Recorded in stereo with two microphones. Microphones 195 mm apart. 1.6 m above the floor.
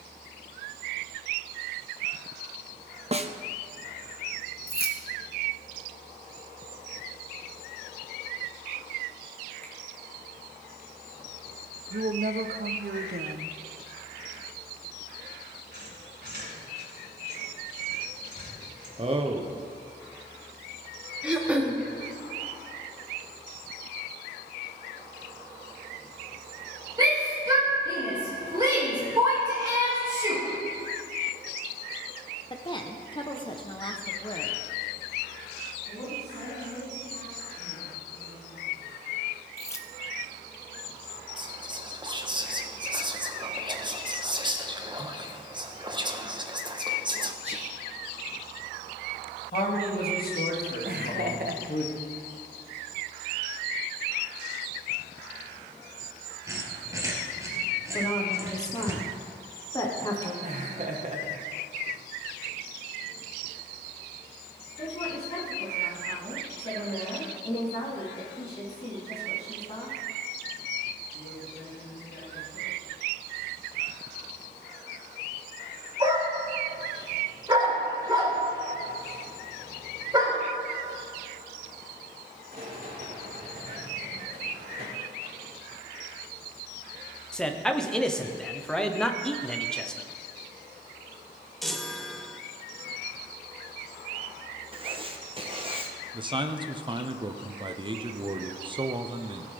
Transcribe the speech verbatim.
You will never come here again. Oh. But then, Pebble said an elastic word. Harmony was restored for him. So now I'm going to smile. But after There's what you spectacles now, Howard, said Aurora, in anxiety that he should see just what she saw. Said, I was innocent then, for I had not eaten any chestnut. The silence was finally broken by the aged warrior so often named.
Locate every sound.
3.1 s a snare drum: 35° right (ahead or behind), 0.5 m
4.7 s keys jangling: 55° left (ahead or behind), 1.2 m
9.6 s a finger snap: 10° left (ahead or behind), 1.6 m
11.9 s a woman speaking: 55° right (ahead or behind), 0.7 m
15.7 s a squeak: 70° right (ahead or behind), 4.5 m
19.0 s a man speaking: 30° right (ahead or behind), 1.1 m
21.2 s throat clearing: 5° right (ahead or behind), 1.6 m
27.0 s a shout: 20° right (ahead or behind), 2 m
32.5 s a woman speaking: 25° left (ahead or behind), 0.9 m
35.9 s a woman speaking: 55° left (ahead or behind), 3 m
39.6 s keys jangling: 15° left (ahead or behind), 0.8 m
41.4 s whispering: 25° right (ahead or behind), 1.0 m
47.4 s whispering: 35° right (ahead or behind), 0.8 m
49.5 s a man speaking: 50° left (ahead or behind), 2 m
50.9 s laughter: 55° right (ahead or behind), 1.1 m
56.5 s a squeak: 15° right (ahead or behind), 1.7 m
57.9 s a woman speaking: 20° left (ahead or behind), 1.3 m
60.4 s laughter: 40° right (ahead or behind), 1.5 m
64.8 s a woman speaking: 30° left (ahead or behind), 3.5 m
71.1 s a man speaking: 75° left (ahead or behind), 3 m
76.0 s a dog barking: 20° right (ahead or behind), 3 m
82.5 s a rattle: 50° right (ahead or behind), 4.5 m
87.3 s a man speaking: 5° left (ahead or behind), 0.8 m
91.6 s a chime: centre (ahead or behind), 0.7 m
94.7 s writing: 25° right (ahead or behind), 0.9 m
96.1 s a man speaking: 25° right (ahead or behind), 0.6 m